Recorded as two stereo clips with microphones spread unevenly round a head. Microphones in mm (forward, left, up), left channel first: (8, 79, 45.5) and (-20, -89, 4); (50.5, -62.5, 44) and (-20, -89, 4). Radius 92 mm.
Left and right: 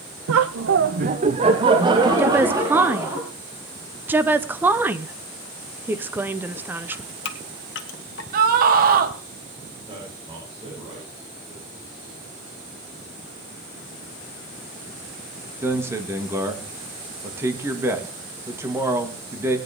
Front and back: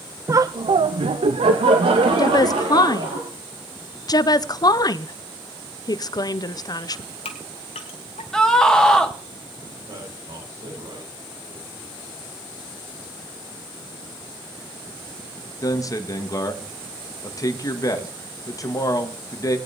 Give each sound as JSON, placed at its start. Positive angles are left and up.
{"t": 0.3, "sound": "laughter", "azimuth_deg": -90, "distance_m": 0.7}
{"t": 2.2, "sound": "a woman speaking", "azimuth_deg": -25, "distance_m": 0.8}
{"t": 6.9, "sound": "dripping", "azimuth_deg": 55, "distance_m": 1.5}
{"t": 8.3, "sound": "a scream", "azimuth_deg": -65, "distance_m": 2.5}
{"t": 9.9, "sound": "a man speaking", "azimuth_deg": -165, "distance_m": 7.0}
{"t": 15.6, "sound": "a man speaking", "azimuth_deg": -25, "distance_m": 2.0}